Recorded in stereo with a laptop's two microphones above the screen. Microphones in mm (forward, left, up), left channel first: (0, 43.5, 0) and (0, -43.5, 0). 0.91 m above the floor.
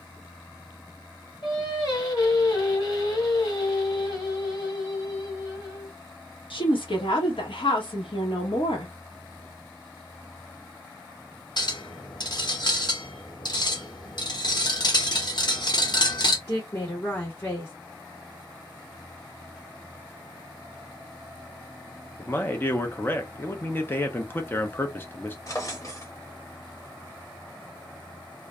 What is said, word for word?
She must get out of that house and hear no more. Dick made a wry face. If my idea were correct, it would mean that they had been put there on purpose to listen.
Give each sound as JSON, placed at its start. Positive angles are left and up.
{"t": 1.4, "sound": "singing", "side_deg": 55, "distance_m": 1.7}
{"t": 6.5, "sound": "a woman speaking", "side_deg": 75, "distance_m": 1.0}
{"t": 11.6, "sound": "a clink", "side_deg": 55, "distance_m": 0.9}
{"t": 16.5, "sound": "a woman speaking", "side_deg": 35, "distance_m": 1.1}
{"t": 22.2, "sound": "a man speaking", "side_deg": 25, "distance_m": 0.6}
{"t": 25.5, "sound": "a drawer", "side_deg": 40, "distance_m": 0.8}